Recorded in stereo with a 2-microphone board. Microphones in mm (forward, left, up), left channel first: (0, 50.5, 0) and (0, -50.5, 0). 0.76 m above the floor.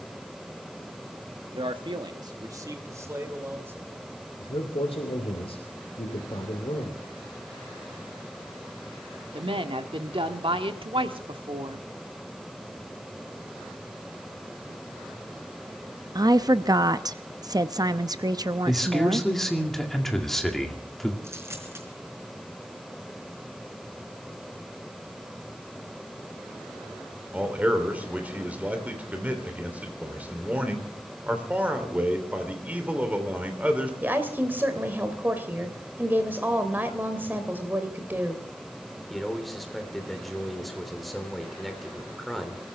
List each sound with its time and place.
1.5 s a man speaking: 55° right (ahead or behind), 1.3 m; by 4.1 s 20° right (ahead or behind), 4.5 m
4.4 s a man speaking: 70° left (ahead or behind), 3 m
9.3 s a woman speaking: 60° right (ahead or behind), 1.5 m
16.1 s a woman speaking: 40° right (ahead or behind), 0.7 m
18.6 s a man speaking: 5° left (ahead or behind), 2 m
21.2 s a dropped coin: 30° right (ahead or behind), 4.5 m
27.3 s a man speaking: 15° right (ahead or behind), 3 m
34.0 s a woman speaking: 20° right (ahead or behind), 3 m
39.1 s a man speaking: centre (ahead or behind), 2.5 m